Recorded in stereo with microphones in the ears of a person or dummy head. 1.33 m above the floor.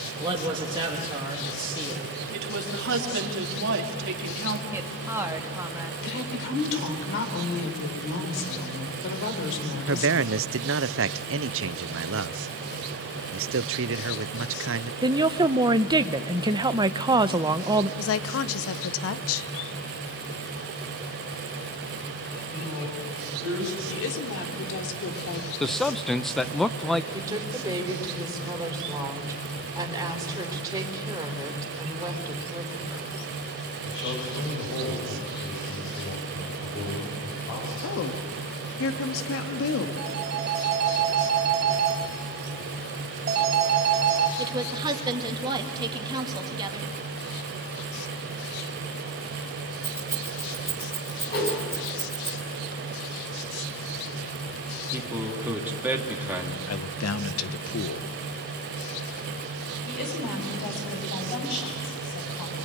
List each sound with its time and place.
0.2 s a man speaking: 20° right (ahead or behind), 2.5 m
2.3 s a woman speaking: 65° right (ahead or behind), 2.5 m
4.7 s a woman speaking: 15° right (ahead or behind), 1.9 m
6.0 s a woman speaking: 65° left (ahead or behind), 4 m
9.9 s a man speaking: 65° right (ahead or behind), 0.6 m
15.0 s a woman speaking: 25° right (ahead or behind), 0.7 m
18.0 s a woman speaking: 70° left (ahead or behind), 0.9 m
22.5 s a man speaking: 70° left (ahead or behind), 7.5 m
23.9 s a woman speaking: 70° left (ahead or behind), 3 m
25.6 s a man speaking: centre (ahead or behind), 0.6 m
27.1 s a woman speaking: 20° right (ahead or behind), 3.5 m
33.8 s a man speaking: 60° left (ahead or behind), 6.5 m
37.8 s a woman speaking: 80° left, 2 m
40.0 s a phone ringing: 50° right (ahead or behind), 3 m
44.4 s a woman speaking: 25° right (ahead or behind), 2.5 m
49.8 s keys jangling: 15° right (ahead or behind), 3 m
51.3 s a whoosh: 50° left (ahead or behind), 7.5 m
54.9 s a man speaking: 10° right (ahead or behind), 2.5 m
56.7 s a man speaking: 75° left (ahead or behind), 1.3 m
59.8 s a woman speaking: 55° left (ahead or behind), 8 m